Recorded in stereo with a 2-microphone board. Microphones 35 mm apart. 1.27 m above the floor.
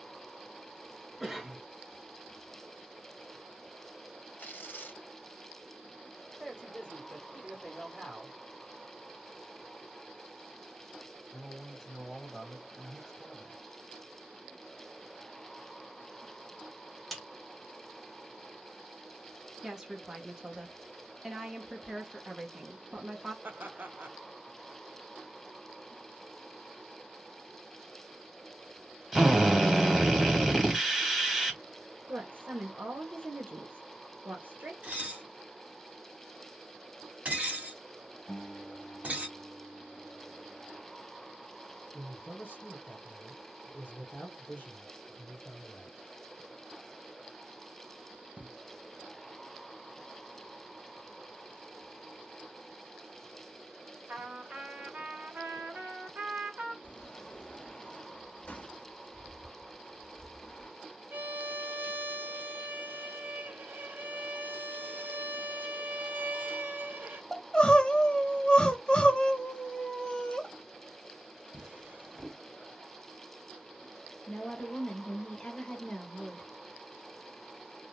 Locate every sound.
1.2 s a cough: 5° right (ahead or behind), 0.8 m
4.4 s tearing paper: 65° left (ahead or behind), 1.3 m
6.4 s a man speaking: 5° right (ahead or behind), 1.1 m
11.3 s a man speaking: centre (ahead or behind), 1.3 m
17.1 s a snare drum: 5° left (ahead or behind), 0.8 m
19.6 s a woman speaking: 10° right (ahead or behind), 0.6 m
23.4 s laughter: 65° right (ahead or behind), 0.6 m
29.1 s a drill: 5° right (ahead or behind), 0.9 m
32.1 s a woman speaking: 75° right (ahead or behind), 0.8 m
34.8 s dishes clattering: 40° right (ahead or behind), 1.1 m
38.3 s a guitar: 40° left (ahead or behind), 1.4 m
41.9 s a man speaking: 70° left (ahead or behind), 1.2 m
48.4 s an explosion: 45° right (ahead or behind), 0.6 m
54.1 s a trumpet: 45° right (ahead or behind), 0.7 m
56.8 s a sliding door: 40° left (ahead or behind), 0.8 m
61.1 s a violin: 65° right (ahead or behind), 0.8 m
67.3 s crying: 25° left (ahead or behind), 0.6 m
71.5 s a drawer: 50° right (ahead or behind), 1.3 m
74.3 s a woman speaking: 25° left (ahead or behind), 0.9 m